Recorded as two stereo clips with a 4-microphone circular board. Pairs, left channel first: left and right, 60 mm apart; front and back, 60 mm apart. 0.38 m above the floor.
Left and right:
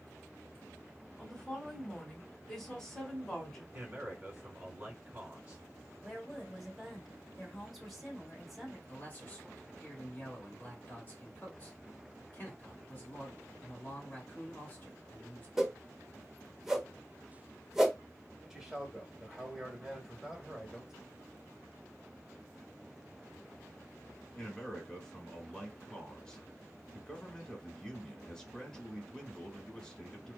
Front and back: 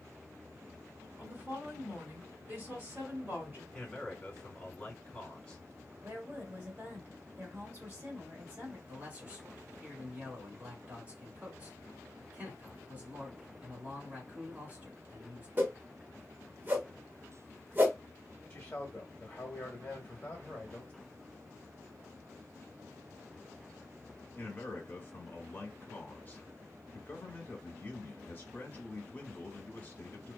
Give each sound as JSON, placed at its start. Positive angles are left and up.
{"t": 1.2, "sound": "a woman speaking", "azimuth_deg": 160, "distance_m": 1.8}
{"t": 3.7, "sound": "a man speaking", "azimuth_deg": -50, "distance_m": 1.3}
{"t": 6.0, "sound": "a woman speaking", "azimuth_deg": 180, "distance_m": 1.2}
{"t": 8.9, "sound": "a man speaking", "azimuth_deg": 130, "distance_m": 1.6}
{"t": 15.6, "sound": "a whoosh", "azimuth_deg": -165, "distance_m": 0.5}
{"t": 18.5, "sound": "a man speaking", "azimuth_deg": -25, "distance_m": 0.8}
{"t": 24.4, "sound": "a man speaking", "azimuth_deg": 20, "distance_m": 0.9}